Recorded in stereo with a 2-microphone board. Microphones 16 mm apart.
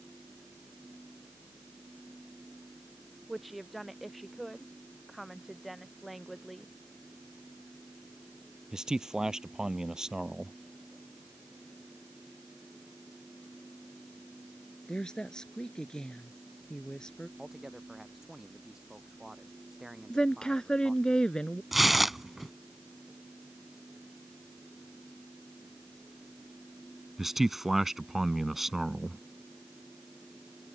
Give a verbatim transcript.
Would she have done it if she could? Commented Dennis languidly. His teeth flashed upon me in a snarl. There's that squeak again, he whispered. Altogether, perhaps twenty of the beast folk squatted, staring into Then the fire. Catherine gave in. His teeth flashed upon me in a snarl.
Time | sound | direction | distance
3.3 | a woman speaking | centre (ahead or behind) | ?
8.7 | a man speaking | 40° right (ahead or behind) | ?
14.9 | a woman speaking | 50° left (ahead or behind) | ?
17.4 | a man speaking | 25° right (ahead or behind) | ?
20.1 | a woman speaking | 55° left (ahead or behind) | ?
21.7 | tearing paper | 10° right (ahead or behind) | ?
27.2 | a man speaking | 15° right (ahead or behind) | ?